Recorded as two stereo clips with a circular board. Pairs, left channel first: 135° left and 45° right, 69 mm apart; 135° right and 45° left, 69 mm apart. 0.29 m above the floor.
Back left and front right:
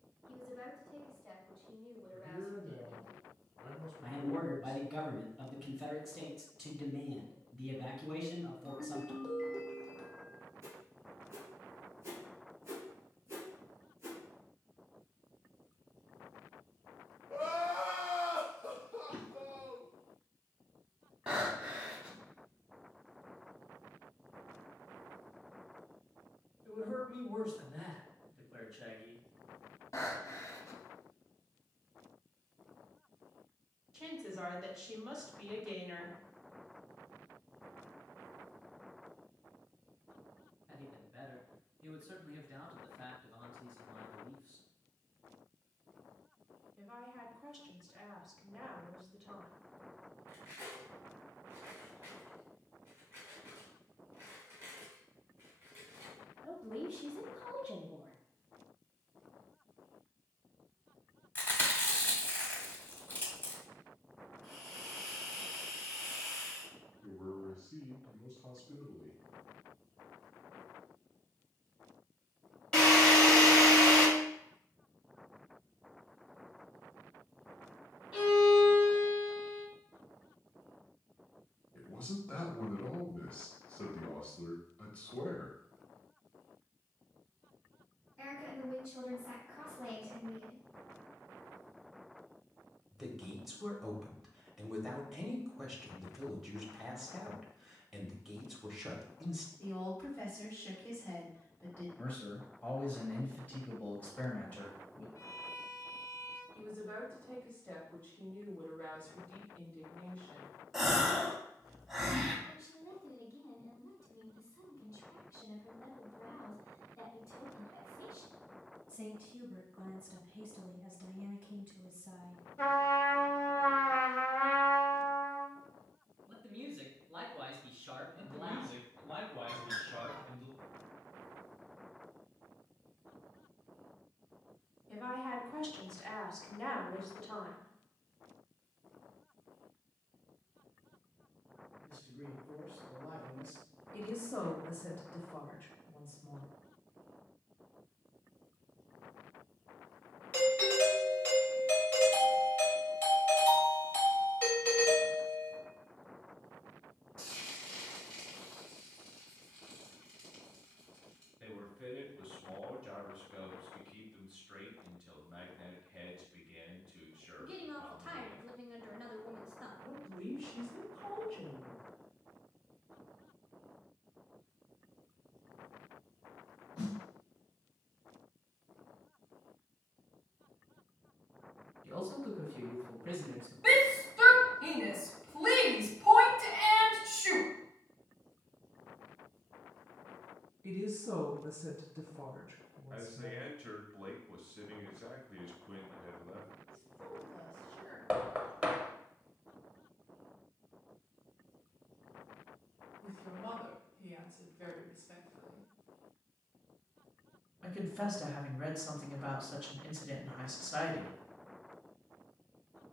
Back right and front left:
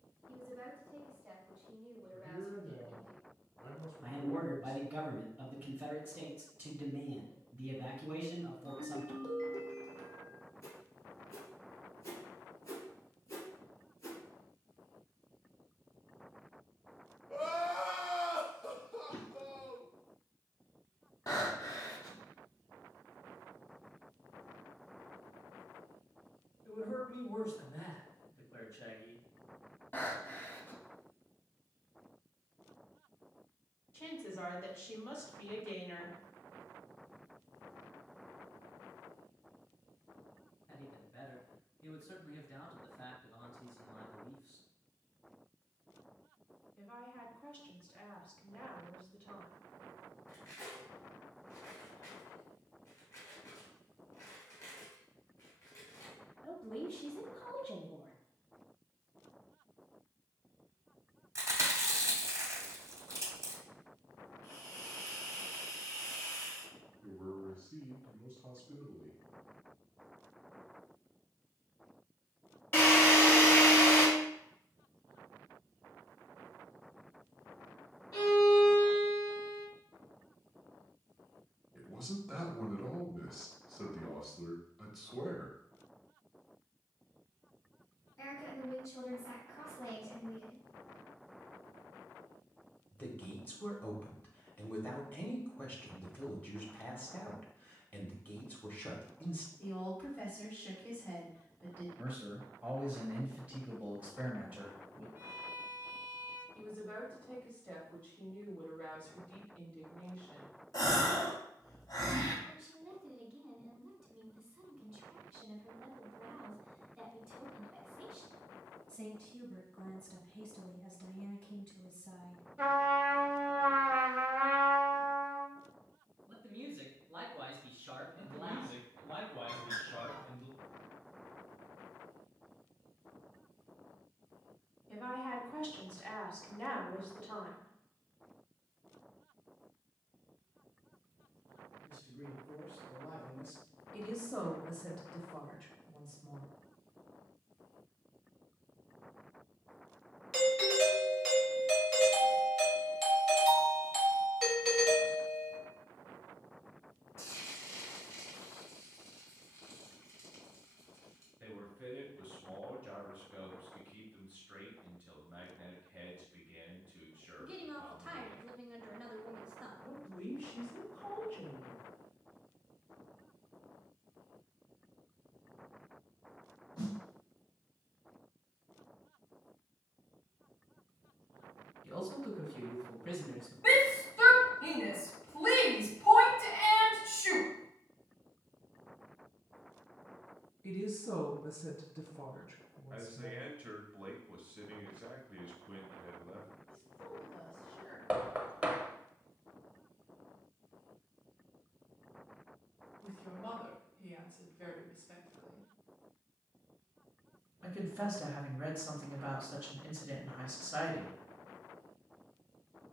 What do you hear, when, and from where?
0.3 s a woman speaking: 50° left, 1.7 m; by 3.1 s 175° right, 1.5 m
2.1 s a man speaking: 130° right, 2 m
4.0 s a man speaking: 30° left, 1.4 m
8.7 s a ringtone: 125° right, 0.8 m
10.6 s a whoosh: 100° right, 2 m
17.3 s crying: 45° right, 1.0 m
19.1 s a drawer: 120° right, 2 m
21.3 s breathing: 115° right, 0.8 m
26.6 s a man speaking: 130° right, 1.3 m
29.9 s breathing: 165° left, 0.7 m
33.9 s a woman speaking: 120° right, 1.1 m
40.7 s a man speaking: 110° right, 1.8 m
46.8 s a woman speaking: 120° right, 0.9 m
50.3 s cutlery clinking: 100° right, 1.6 m
56.4 s a woman speaking: 90° right, 1.5 m
61.4 s chewing: 75° left, 0.9 m
64.4 s a hiss: 135° right, 1.9 m
67.0 s a man speaking: 70° left, 1.8 m
72.7 s a drill: 155° right, 1.8 m
78.1 s a violin: 120° right, 1.7 m
81.8 s a man speaking: 130° left, 0.9 m
88.2 s a woman speaking: 120° right, 1.5 m
92.9 s a man speaking: 125° right, 0.9 m
99.6 s a woman speaking: straight behind, 1.5 m
102.0 s a man speaking: 90° left, 1.6 m
105.2 s a violin: 100° left, 0.5 m
106.5 s a woman speaking: 175° left, 1.4 m
110.7 s a gasp: 130° right, 0.9 m
112.5 s a woman speaking: 115° left, 1.6 m
118.9 s a woman speaking: 85° right, 1.6 m
122.6 s a trumpet: 100° left, 0.8 m
126.3 s a man speaking: 15° left, 1.1 m
128.1 s a man speaking: 140° right, 1.6 m
129.5 s a bird: 140° right, 1.6 m
134.9 s a woman speaking: 160° right, 1.3 m
141.9 s a man speaking: 165° right, 1.6 m
143.9 s a woman speaking: 150° left, 1.2 m
150.3 s a doorbell: 135° left, 1.4 m
157.2 s frying: 155° right, 1.9 m
161.4 s a man speaking: 25° left, 1.6 m
167.4 s a woman speaking: straight ahead, 0.9 m
169.8 s a woman speaking: 150° right, 1.3 m
176.8 s a snare drum: 115° right, 1.9 m
181.8 s a man speaking: 65° right, 1.3 m
183.6 s a shout: 135° right, 1.3 m
190.6 s a woman speaking: 90° right, 2.0 m
192.9 s a man speaking: 15° left, 0.9 m
196.7 s a woman speaking: 175° left, 1.1 m
198.1 s knocking: straight ahead, 0.6 m
203.0 s a woman speaking: 175° left, 1.4 m
207.6 s a woman speaking: 20° left, 1.2 m